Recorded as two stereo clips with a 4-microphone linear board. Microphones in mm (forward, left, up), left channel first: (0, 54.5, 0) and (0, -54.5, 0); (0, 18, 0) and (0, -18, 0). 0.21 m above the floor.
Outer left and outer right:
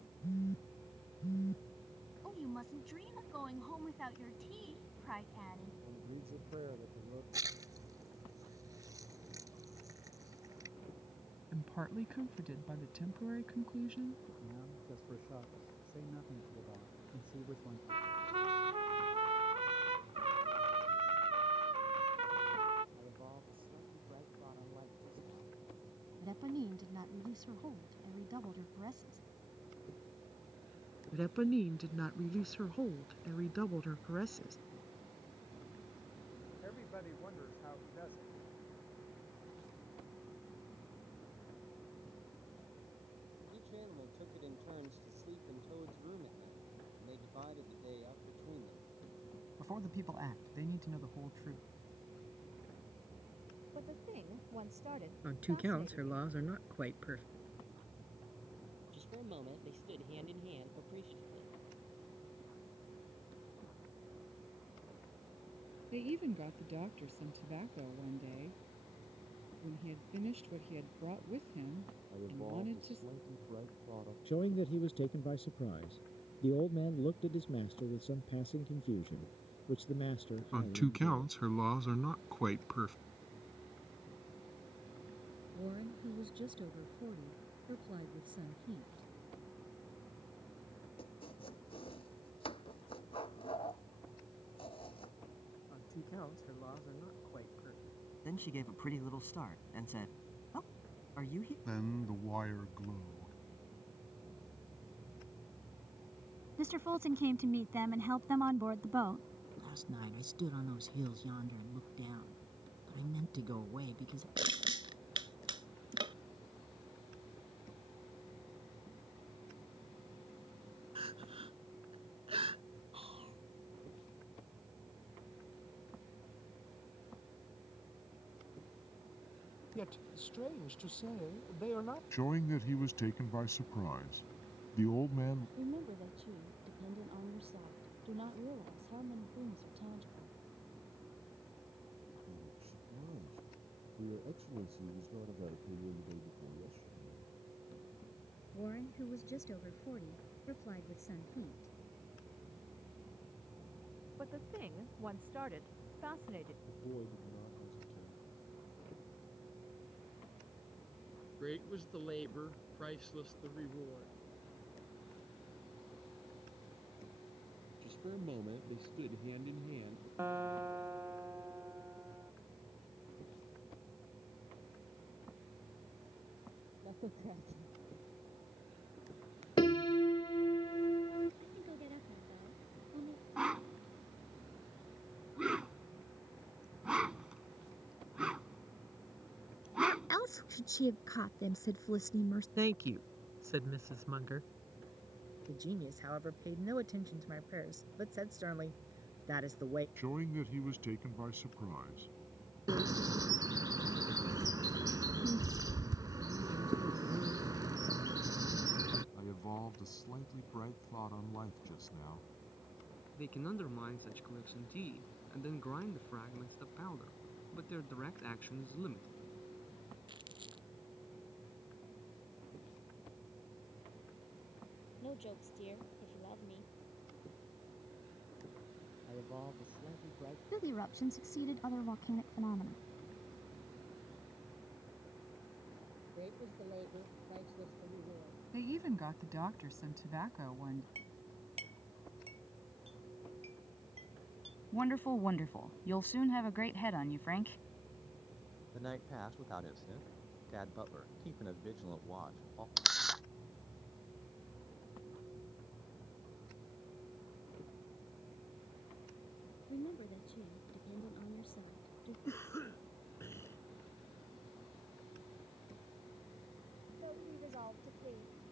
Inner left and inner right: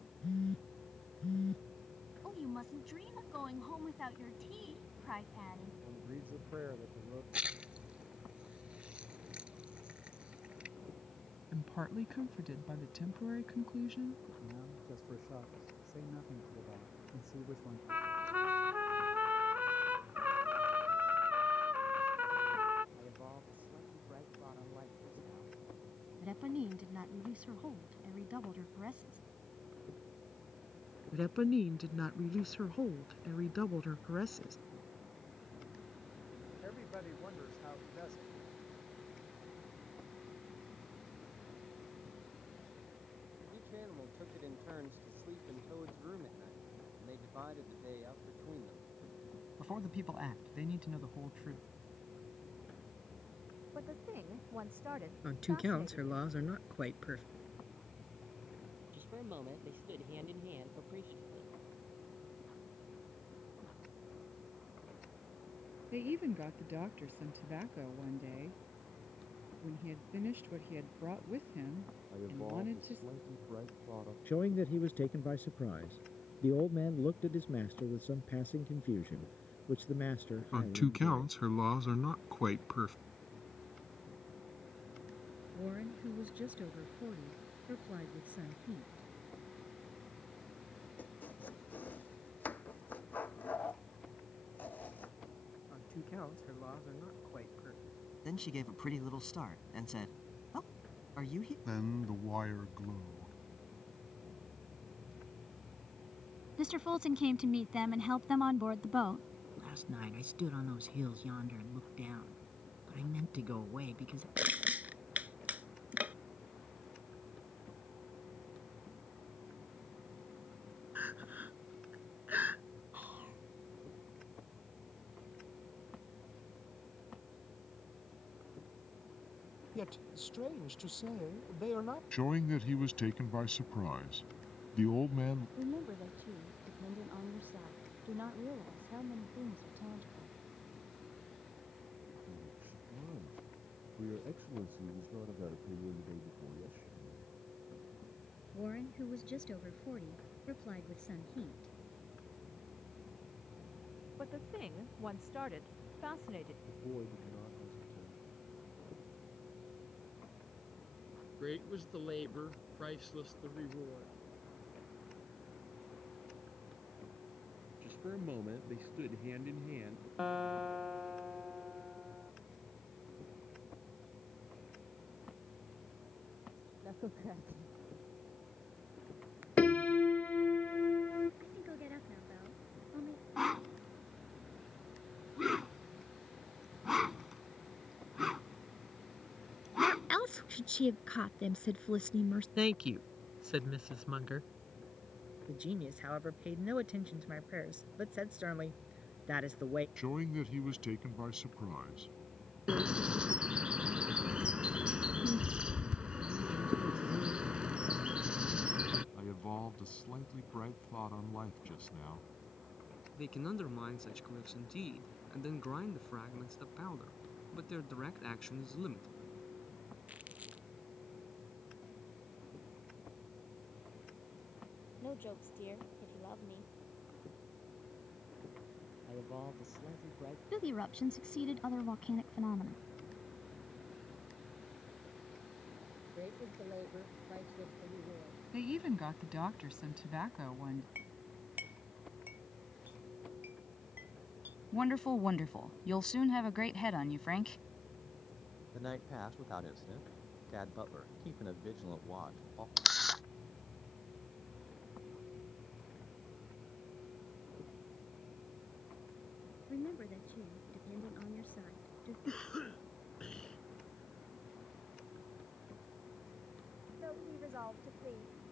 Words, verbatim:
Oh, you mustn't dream of going home without your tea, cried Annie. One reads a prayer that the road... And partly comforted by the temporary conclusion... Now, just for shocks, say nothing to the dog, and see which one... I evolved a slightly bright spot on light this time. But Eponine did not release her hold and redoubled her caresses. But Eponine did not release her hold and redoubled her caresses. Everybody wonders how he does it. Each animal took it in turns to sleep in Toad's room at night, and they divided the day up between them. Before the people act, they need to know the whole truth. But the thing, once started... On two counts, her laws are not quite perfect. Just for a moment, they stood hand in hand capriciously. They even got the doctor some tobacco one day. When he had finished what he had brought with him, I he wanted to... Bright showing that he was taken by surprise, the old man looked at his master with some passing confusion, which the master... On two counts, her laws are not quite perfect. Warren, who was just over forty, replied with some heat. On two counts, her laws are not quite perfect. Then she gave a pretty little start and said, "Oh, are you here?" Then the wire glowed. Mister Fulton came to meet them and help them on board the boat. Last night I stood on those hills yonder and looked down. But I meant to go away because... Yet, strange to say, they are not... Showing that he was taken by surprise, the old man... Remember that you, dependent on yourself, do not realize how many things are tangible. Sublime. For your excellency was not a Valkyrie the day before yesterday. Warren, who was just over forty, replied with some heat. But the thing, once started, fascinated. The boy did not hesitate. Great was the labor, priceless the reward. Just for a moment, they stood hand in hand. That's okay. You can go get up now, Belle. Only... Should she have caught them, said Felicity Mercer. Thank you, said Missus Munger. The genius, however, paid no attention to my prayers, but said sternly, "That is the way." Showing that he was taken by surprise. I evolved a slightly bright thought on life just now. They can undermine such cliffs indeed, and then grind the fragments to powder, but their direct action is limited. No jokes, dear, if you love me. I evolved a slightly bright... The eruption succeeded other volcanic phenomena. Great was the labor, priceless the reward. They even got the doctor some tobacco one... Wonderful, wonderful. You'll soon have a great head on you, Frank. The night passed without incident. Dad Butler, keeping a vigilant watch... All Remember that you, dependent on your side, do... So he resolved to flee.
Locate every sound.
0.2 s a phone buzzing: 30° left (ahead or behind)
2.2 s a woman speaking: centre (ahead or behind)
5.8 s a man speaking: 60° right (ahead or behind)
7.3 s a splash: 35° right (ahead or behind)
11.5 s a woman speaking: 10° right (ahead or behind)
14.4 s a man speaking: 10° right (ahead or behind)
17.9 s a trumpet: 65° right (ahead or behind)
22.9 s a man speaking: 55° right (ahead or behind)
26.2 s a woman speaking: 40° right (ahead or behind)
31.1 s a woman speaking: centre (ahead or behind)
36.6 s a woman speaking: 20° left (ahead or behind)
43.5 s a man speaking: 80° right
49.6 s a man speaking: 30° right (ahead or behind)
53.8 s a woman speaking: 85° right
55.2 s a man speaking: 15° right (ahead or behind)
58.9 s a man speaking: 75° right (ahead or behind)
65.9 s a woman speaking: 75° right (ahead or behind)
72.1 s a man speaking: 60° right (ahead or behind)
74.2 s a man speaking: 60° left (ahead or behind)
80.5 s a man speaking: centre (ahead or behind)
85.5 s a woman speaking: 50° right (ahead or behind)
91.0 s chopping: 55° left (ahead or behind)
95.7 s a man speaking: 35° left (ahead or behind)
98.2 s a man speaking: 20° left (ahead or behind)
101.7 s a man speaking: 10° left (ahead or behind)
106.6 s a woman speaking: 25° right (ahead or behind)
109.6 s a man speaking: 45° right (ahead or behind)
114.4 s crushing: 50° right (ahead or behind)
121.0 s crying: 60° right (ahead or behind)
122.9 s whispering: 60° right (ahead or behind)
129.8 s a man speaking: 10° left (ahead or behind)
132.1 s a man speaking: 30° left (ahead or behind)
135.6 s a woman speaking: 65° right (ahead or behind)
142.3 s a man speaking: 65° right (ahead or behind)
148.5 s a woman speaking: 25° left (ahead or behind)
154.2 s a woman speaking: 15° right (ahead or behind)
156.7 s a man speaking: 75° left (ahead or behind)
161.4 s a woman speaking: 5° left (ahead or behind)
167.8 s a man speaking: 55° right (ahead or behind)
170.2 s a guitar: 20° right (ahead or behind)
176.8 s a crack: 75° right (ahead or behind)
179.6 s a piano: 45° left (ahead or behind)
181.4 s a woman speaking: 65° right (ahead or behind)
183.4 s a whoosh: 10° right (ahead or behind)
189.8 s a woman speaking: 30° left (ahead or behind)
192.6 s a woman speaking: 25° right (ahead or behind)
195.5 s a man speaking: 35° right (ahead or behind)
200.0 s a man speaking: 20° right (ahead or behind)
202.7 s a bird: 35° right (ahead or behind)
209.2 s a man speaking: 35° left (ahead or behind)
213.2 s a man speaking: 15° left (ahead or behind)
220.1 s crumpling: 45° right (ahead or behind)
225.0 s a woman speaking: 80° left
229.1 s a man speaking: 10° right (ahead or behind)
230.5 s a woman speaking: 30° left (ahead or behind)
236.2 s a woman speaking: 65° right (ahead or behind)
238.5 s a woman speaking: 30° right (ahead or behind)
240.9 s a clink: 70° right (ahead or behind)
244.7 s a woman speaking: 20° left (ahead or behind)
248.7 s a man speaking: centre (ahead or behind)
252.8 s a camera shutter: 5° right (ahead or behind)
259.7 s a woman speaking: 60° left (ahead or behind)
262.2 s a cough: 25° left (ahead or behind)
267.0 s a woman speaking: 80° right